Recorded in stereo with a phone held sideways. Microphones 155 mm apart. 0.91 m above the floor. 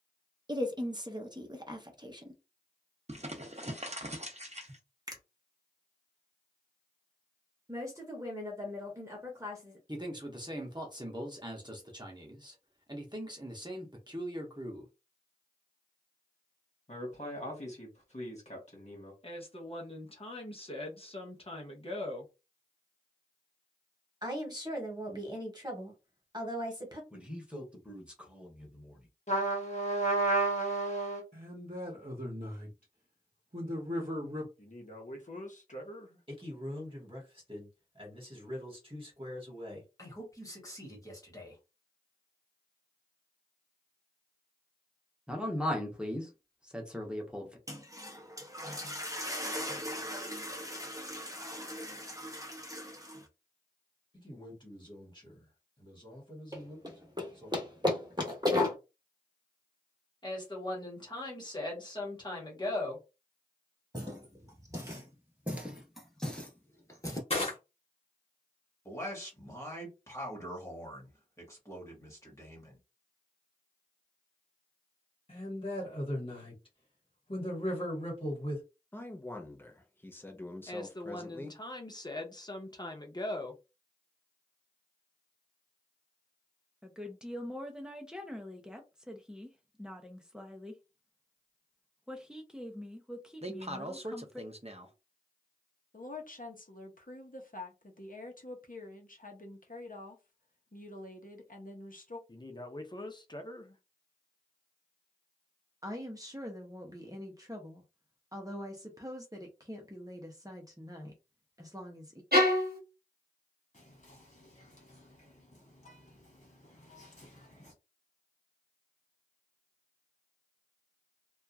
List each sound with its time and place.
0.5 s a woman speaking: 30° right (ahead or behind), 0.6 m
3.1 s crumpling: 45° right (ahead or behind), 0.5 m
5.1 s a finger snap: 25° right (ahead or behind), 0.7 m
7.7 s a woman speaking: 20° right (ahead or behind), 0.7 m
9.9 s a man speaking: 30° right (ahead or behind), 0.7 m
16.9 s a man speaking: 45° left (ahead or behind), 1.3 m
19.2 s a woman speaking: 40° left (ahead or behind), 0.7 m
24.2 s a woman speaking: 30° right (ahead or behind), 1.1 m
27.1 s a man speaking: 10° right (ahead or behind), 1.0 m
29.3 s a trumpet: 50° left (ahead or behind), 0.8 m
31.3 s a man speaking: 55° right (ahead or behind), 0.8 m
34.6 s a man speaking: 55° left (ahead or behind), 0.9 m
36.3 s a man speaking: 35° right (ahead or behind), 1.4 m
40.0 s a man speaking: 20° left (ahead or behind), 1.3 m
45.3 s a man speaking: 5° right (ahead or behind), 0.7 m
47.7 s a toilet flushing: 20° right (ahead or behind), 0.6 m
54.1 s a man speaking: 30° left (ahead or behind), 1.4 m
56.5 s running footsteps: 25° right (ahead or behind), 1.0 m
60.2 s a woman speaking: 30° left (ahead or behind), 1.3 m
63.9 s footsteps: 25° right (ahead or behind), 1.6 m; by 67.2 s 25° left (ahead or behind), 1.0 m
67.3 s crushing: 40° left (ahead or behind), 1.1 m
68.8 s a man speaking: 20° left (ahead or behind), 1.2 m
75.3 s a man speaking: 35° left (ahead or behind), 1.4 m
78.9 s a man speaking: 15° left (ahead or behind), 0.6 m
80.7 s a woman speaking: 25° left (ahead or behind), 0.5 m
86.8 s a woman speaking: 5° right (ahead or behind), 0.5 m
93.4 s a man speaking: 45° right (ahead or behind), 0.5 m
95.9 s a woman speaking: 60° left (ahead or behind), 0.7 m
102.3 s a man speaking: 30° left (ahead or behind), 0.6 m
105.8 s a woman speaking: 25° right (ahead or behind), 0.6 m
112.3 s a violin: 90° right, 0.8 m
113.7 s whispering: 50° left (ahead or behind), 1.2 m